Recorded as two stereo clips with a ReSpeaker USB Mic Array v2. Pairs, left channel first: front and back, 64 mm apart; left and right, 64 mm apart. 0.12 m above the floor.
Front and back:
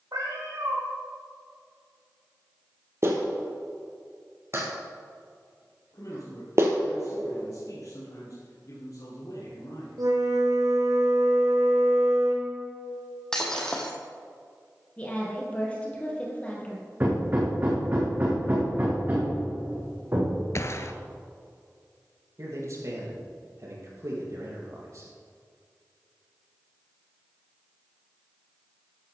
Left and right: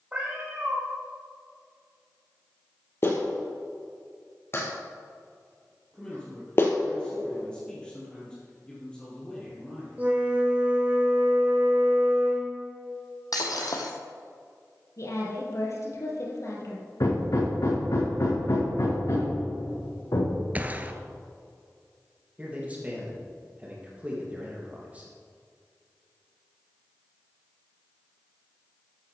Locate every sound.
0.1 s a cat meowing: 160° right, 4.5 m
3.0 s a clap: 135° left, 2.5 m
5.9 s a man speaking: 15° left, 3.5 m
10.0 s a flute: 155° right, 2.0 m
13.3 s breaking glass: 80° left, 2.0 m
15.0 s a woman speaking: 65° left, 3.5 m
17.0 s hammering: 120° left, 4 m
20.6 s a gunshot: 30° right, 0.7 m
22.4 s a man speaking: 155° right, 4.5 m